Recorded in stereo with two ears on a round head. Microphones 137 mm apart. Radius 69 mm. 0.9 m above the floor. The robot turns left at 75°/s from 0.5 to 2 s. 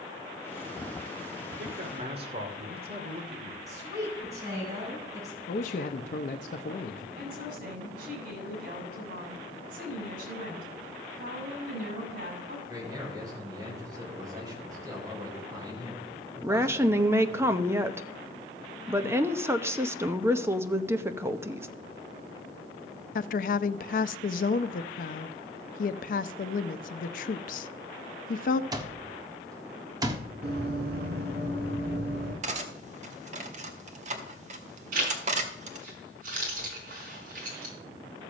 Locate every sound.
1.6 s a man speaking: 105° right, 2.5 m; by 3.6 s 135° right, 2.5 m
3.7 s a woman speaking: 25° right (ahead or behind), 8.5 m
5.5 s a man speaking: 55° left (ahead or behind), 0.8 m
7.2 s a woman speaking: 65° right (ahead or behind), 7.5 m
12.7 s a man speaking: 25° right (ahead or behind), 5 m
16.4 s a woman speaking: 15° right (ahead or behind), 0.8 m
23.1 s a woman speaking: 55° left (ahead or behind), 0.6 m
28.7 s an alarm clock: 25° right (ahead or behind), 1.2 m
30.4 s running footsteps: 75° right (ahead or behind), 3 m; by 32.3 s 70° right (ahead or behind), 4.5 m
32.4 s cutlery clinking: 50° right (ahead or behind), 1.5 m
34.9 s a zipper: 60° right (ahead or behind), 4 m